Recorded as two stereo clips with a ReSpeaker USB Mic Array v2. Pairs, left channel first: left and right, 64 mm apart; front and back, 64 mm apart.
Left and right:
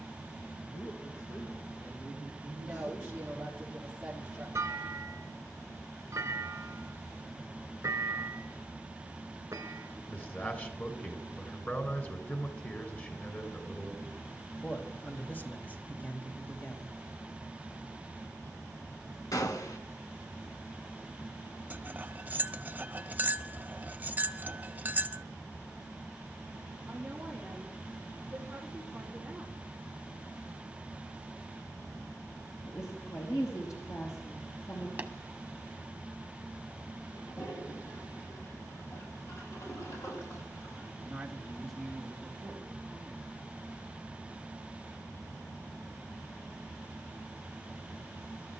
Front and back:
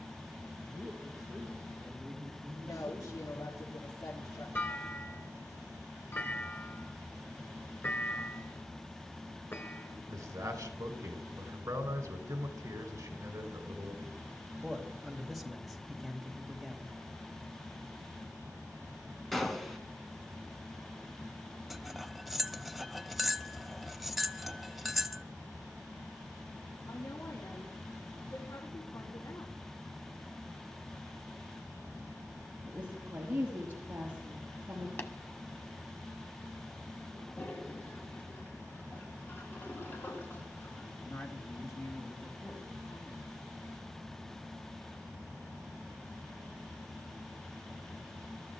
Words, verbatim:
No, he's, you know, that's it, gonna start the truck. This is Ash Booking. Look for brown eyes with dim with tears as she handed her little boy. Under this mess, he can't think of again. I know I am. Then how did you find it out? This is quite easy to fasten. Come on. Neither can you use it before.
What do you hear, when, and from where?
0.6 s a man speaking: 95° left, 4.5 m
2.5 s a woman speaking: 10° right, 5 m
4.5 s a clunk: 55° right, 1.3 m
10.1 s a man speaking: 150° left, 2.5 m
14.6 s a man speaking: 95° left, 1.7 m
19.3 s a gunshot: 85° left, 1.7 m
21.7 s cutlery clinking: 90° right, 0.6 m
26.9 s a woman speaking: straight ahead, 6.5 m
32.6 s a woman speaking: 115° left, 5 m
35.0 s tapping: 35° right, 1.4 m
37.1 s a toilet flushing: 55° left, 7 m
41.0 s a man speaking: straight ahead, 2.5 m